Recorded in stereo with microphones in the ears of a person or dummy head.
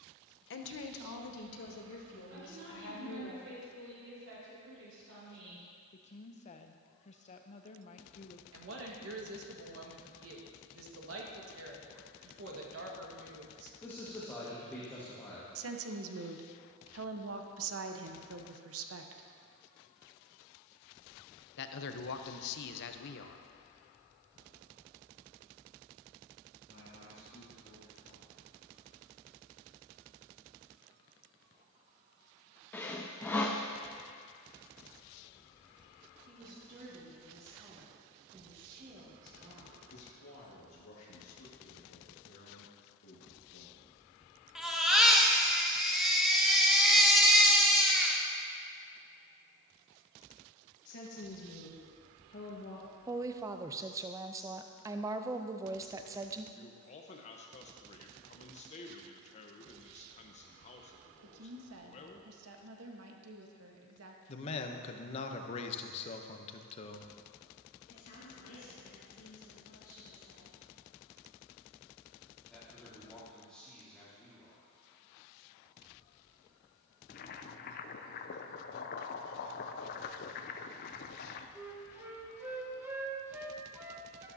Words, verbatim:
Enter into all the details of your feelings. I have your word. faithfully give that you produced on me. The king said her stepmother might do with her. What an irresistible woman he is, this delightful territory, before the darker rewards. This is decided to be justifiable. Sensing his mood, Helen walked beside him, filled with respect. That other who walked on the sea is as we are. He was dirty and discolored, and his tail was gone. His fly was rushing swiftly above the barren, open plain. Sensing his mood, Helen walked. Holy Father, said Sir Lancelot, I marvel of the voice that said to me. You often ask us three to come and stay with you, Toad, in this handsome house of yours. The king said well, her stepmother might do with her exactly. The man could not have raised himself on tiptoe. It sounds nicer than it seems his mother should have said. That other who walked on the sea is as we are.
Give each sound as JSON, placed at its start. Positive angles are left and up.
{"t": 0.5, "sound": "a woman speaking", "side_deg": 60, "distance_m": 0.9}
{"t": 2.3, "sound": "a woman speaking", "side_deg": -70, "distance_m": 4.5}
{"t": 5.9, "sound": "a woman speaking", "side_deg": 35, "distance_m": 0.7}
{"t": 8.5, "sound": "a woman speaking", "side_deg": -75, "distance_m": 1.6}
{"t": 13.8, "sound": "a man speaking", "side_deg": 15, "distance_m": 1.7}
{"t": 15.6, "sound": "a woman speaking", "side_deg": -75, "distance_m": 1.0}
{"t": 21.6, "sound": "a man speaking", "side_deg": 65, "distance_m": 0.7}
{"t": 26.7, "sound": "a man speaking", "side_deg": 45, "distance_m": 2.5}
{"t": 32.7, "sound": "sawing", "side_deg": 10, "distance_m": 0.5}
{"t": 36.3, "sound": "a woman speaking", "side_deg": -45, "distance_m": 2.0}
{"t": 39.9, "sound": "a man speaking", "side_deg": 80, "distance_m": 1.8}
{"t": 44.5, "sound": "a baby crying", "side_deg": -5, "distance_m": 1.0}
{"t": 50.9, "sound": "a woman speaking", "side_deg": 50, "distance_m": 1.4}
{"t": 53.1, "sound": "a woman speaking", "side_deg": -20, "distance_m": 0.5}
{"t": 56.5, "sound": "a man speaking", "side_deg": 35, "distance_m": 1.0}
{"t": 61.2, "sound": "a woman speaking", "side_deg": -85, "distance_m": 1.3}
{"t": 64.3, "sound": "a man speaking", "side_deg": 35, "distance_m": 0.8}
{"t": 67.9, "sound": "a woman speaking", "side_deg": 50, "distance_m": 3.5}
{"t": 72.5, "sound": "a man speaking", "side_deg": 5, "distance_m": 3.0}
{"t": 77.1, "sound": "boiling", "side_deg": 40, "distance_m": 0.5}
{"t": 81.5, "sound": "a flute", "side_deg": -15, "distance_m": 1.0}